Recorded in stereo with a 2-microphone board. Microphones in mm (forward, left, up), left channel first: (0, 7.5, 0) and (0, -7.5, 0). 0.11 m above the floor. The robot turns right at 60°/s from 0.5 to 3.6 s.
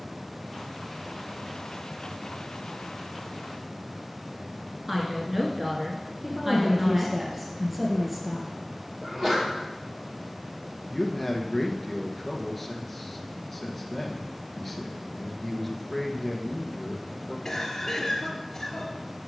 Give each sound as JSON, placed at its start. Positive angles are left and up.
{"t": 4.9, "sound": "a woman speaking", "side_deg": -15, "distance_m": 1.2}
{"t": 6.2, "sound": "a woman speaking", "side_deg": -5, "distance_m": 1.7}
{"t": 9.0, "sound": "a sneeze", "side_deg": -20, "distance_m": 3.0}
{"t": 10.9, "sound": "a man speaking", "side_deg": 5, "distance_m": 1.5}
{"t": 17.4, "sound": "a cough", "side_deg": 40, "distance_m": 1.7}